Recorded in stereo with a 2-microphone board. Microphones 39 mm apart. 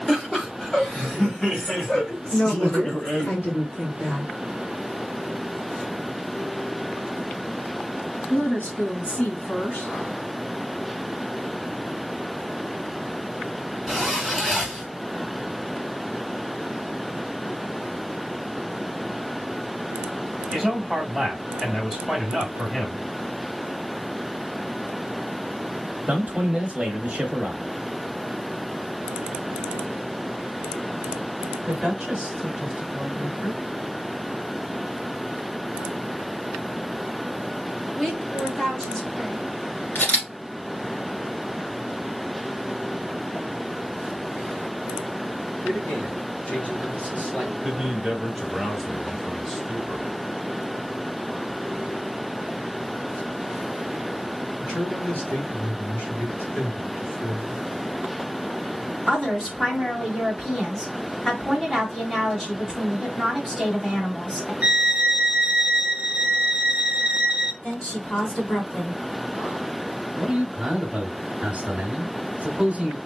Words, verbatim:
No, I didn't think that. Let us go and see first. His own heart laughed, and that was quite enough for him. Some twenty minutes later, the ship arrived. The Duchess suggested one. With or without his prey. Good again. Changing emphasis slightly. Did the endeavor to rouse them from his stupor. Returning his state movement should be extended to Others, primarily Europeans, have pointed out the analogy between the hypnotic state of animals and... Then she paused abruptly. What are you proud about? Asked Helena. Supposing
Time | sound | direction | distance
0.1 | laughter | 5° left (ahead or behind) | 1.5 m
2.3 | a woman speaking | 40° left (ahead or behind) | 2.5 m
8.3 | a woman speaking | 45° left (ahead or behind) | 2 m
13.9 | a zipper | 10° left (ahead or behind) | 2 m
20.5 | a man speaking | 5° left (ahead or behind) | 1.8 m
26.1 | a man speaking | 30° right (ahead or behind) | 1.2 m
31.6 | a woman speaking | 15° right (ahead or behind) | 1.5 m
38.0 | a woman speaking | 15° left (ahead or behind) | 1.4 m
40.0 | a camera shutter | 60° left (ahead or behind) | 1.6 m
45.6 | a man speaking | 35° left (ahead or behind) | 1.9 m
47.6 | a man speaking | centre (ahead or behind) | 1.4 m
54.6 | a man speaking | 45° left (ahead or behind) | 2.5 m
59.1 | a woman speaking | 15° left (ahead or behind) | 1.4 m
64.6 | a violin | 30° right (ahead or behind) | 0.8 m
67.6 | a woman speaking | 40° left (ahead or behind) | 1.8 m
70.2 | a man speaking | 30° right (ahead or behind) | 1.2 m